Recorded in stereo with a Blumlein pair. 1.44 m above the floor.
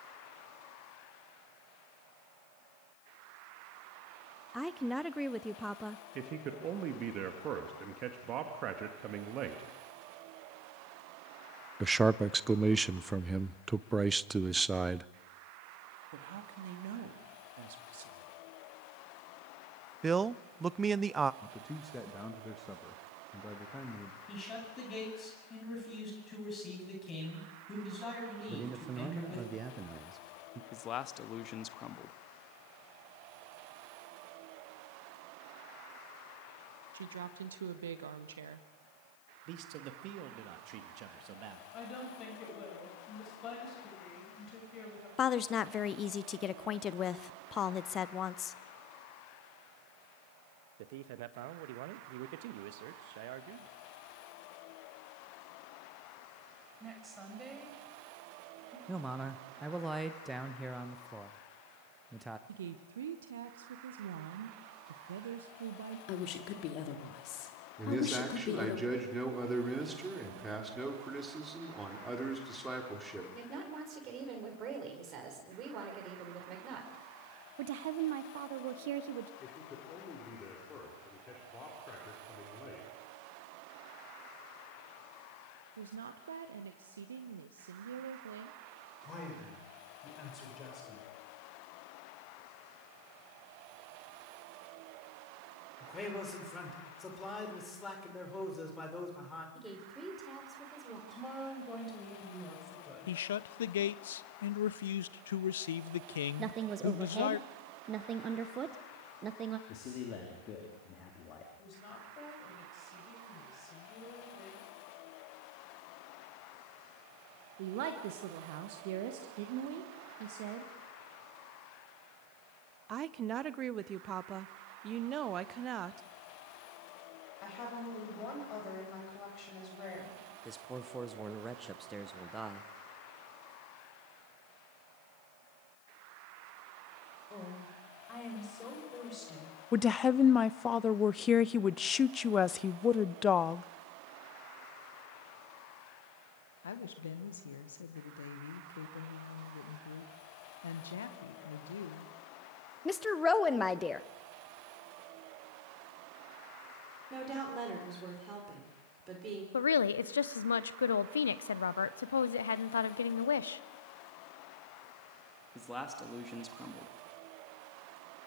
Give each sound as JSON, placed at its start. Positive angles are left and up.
{"t": 4.5, "sound": "a woman speaking", "azimuth_deg": 0, "distance_m": 0.5}
{"t": 6.2, "sound": "a man speaking", "azimuth_deg": -35, "distance_m": 1.9}
{"t": 11.8, "sound": "a man speaking", "azimuth_deg": -10, "distance_m": 0.6}
{"t": 16.1, "sound": "a man speaking", "azimuth_deg": -55, "distance_m": 1.9}
{"t": 20.0, "sound": "a man speaking", "azimuth_deg": -15, "distance_m": 0.5}
{"t": 21.4, "sound": "a man speaking", "azimuth_deg": 10, "distance_m": 1.6}
{"t": 24.3, "sound": "a man speaking", "azimuth_deg": 25, "distance_m": 9.0}
{"t": 28.5, "sound": "a man speaking", "azimuth_deg": -20, "distance_m": 1.3}
{"t": 30.7, "sound": "a man speaking", "azimuth_deg": 30, "distance_m": 0.9}
{"t": 36.9, "sound": "a woman speaking", "azimuth_deg": -65, "distance_m": 1.4}
{"t": 39.5, "sound": "a man speaking", "azimuth_deg": -40, "distance_m": 2.0}
{"t": 41.7, "sound": "a woman speaking", "azimuth_deg": 30, "distance_m": 7.0}
{"t": 45.2, "sound": "a woman speaking", "azimuth_deg": 30, "distance_m": 0.8}
{"t": 50.8, "sound": "a man speaking", "azimuth_deg": -50, "distance_m": 1.4}
{"t": 56.8, "sound": "a woman speaking", "azimuth_deg": -10, "distance_m": 6.5}
{"t": 58.9, "sound": "a man speaking", "azimuth_deg": -5, "distance_m": 1.2}
{"t": 62.5, "sound": "a woman speaking", "azimuth_deg": -65, "distance_m": 1.3}
{"t": 66.1, "sound": "a woman speaking", "azimuth_deg": 40, "distance_m": 2.5}
{"t": 67.8, "sound": "a man speaking", "azimuth_deg": -10, "distance_m": 4.0}
{"t": 73.3, "sound": "a woman speaking", "azimuth_deg": -35, "distance_m": 5.5}
{"t": 77.6, "sound": "a woman speaking", "azimuth_deg": -55, "distance_m": 1.2}
{"t": 79.4, "sound": "a man speaking", "azimuth_deg": 25, "distance_m": 5.0}
{"t": 85.8, "sound": "a woman speaking", "azimuth_deg": -70, "distance_m": 1.1}
{"t": 89.0, "sound": "a man speaking", "azimuth_deg": 30, "distance_m": 6.0}
{"t": 95.8, "sound": "a man speaking", "azimuth_deg": 15, "distance_m": 6.0}
{"t": 99.5, "sound": "a woman speaking", "azimuth_deg": -5, "distance_m": 5.0}
{"t": 101.1, "sound": "a woman speaking", "azimuth_deg": 10, "distance_m": 6.5}
{"t": 103.1, "sound": "a man speaking", "azimuth_deg": 60, "distance_m": 0.6}
{"t": 106.4, "sound": "a woman speaking", "azimuth_deg": -25, "distance_m": 1.2}
{"t": 109.7, "sound": "a man speaking", "azimuth_deg": 40, "distance_m": 3.5}
{"t": 111.6, "sound": "a woman speaking", "azimuth_deg": 35, "distance_m": 8.5}
{"t": 117.6, "sound": "a woman speaking", "azimuth_deg": -50, "distance_m": 1.7}
{"t": 122.9, "sound": "a woman speaking", "azimuth_deg": -30, "distance_m": 0.8}
{"t": 127.4, "sound": "a woman speaking", "azimuth_deg": 35, "distance_m": 8.0}
{"t": 130.4, "sound": "a man speaking", "azimuth_deg": -10, "distance_m": 1.3}
{"t": 137.3, "sound": "a woman speaking", "azimuth_deg": 20, "distance_m": 8.0}
{"t": 139.7, "sound": "a woman speaking", "azimuth_deg": 25, "distance_m": 0.5}
{"t": 146.6, "sound": "a woman speaking", "azimuth_deg": 65, "distance_m": 1.5}
{"t": 152.8, "sound": "a woman speaking", "azimuth_deg": 15, "distance_m": 1.0}
{"t": 157.1, "sound": "a woman speaking", "azimuth_deg": -20, "distance_m": 5.0}
{"t": 159.5, "sound": "a woman speaking", "azimuth_deg": 70, "distance_m": 0.7}
{"t": 165.6, "sound": "a man speaking", "azimuth_deg": 5, "distance_m": 2.5}